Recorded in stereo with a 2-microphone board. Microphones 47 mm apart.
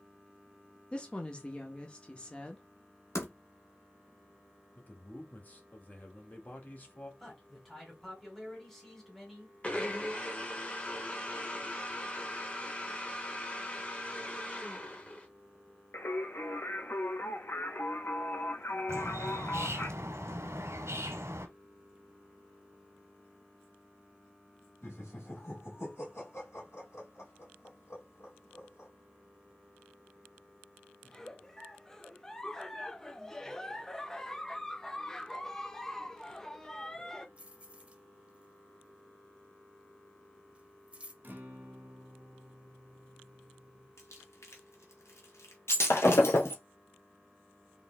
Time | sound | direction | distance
0.9 | a woman speaking | 25° left (ahead or behind) | 0.9 m
3.1 | typing on a keyboard | 80° left | 1.5 m
4.8 | a man speaking | 40° left (ahead or behind) | 1.5 m
7.2 | a man speaking | 5° left (ahead or behind) | 3 m
9.6 | a blender | 25° left (ahead or behind) | 1.2 m
15.9 | singing | 60° left (ahead or behind) | 1.0 m
18.9 | a bird | 80° right | 0.9 m
24.8 | laughter | 70° left (ahead or behind) | 2.5 m
31.0 | a giggle | 10° left (ahead or behind) | 0.6 m
37.4 | keys jangling | 25° right (ahead or behind) | 0.8 m
41.2 | a guitar | 40° right (ahead or behind) | 1.0 m
44.0 | crumpling | 80° left | 1.6 m
45.7 | breaking glass | 65° left (ahead or behind) | 1.8 m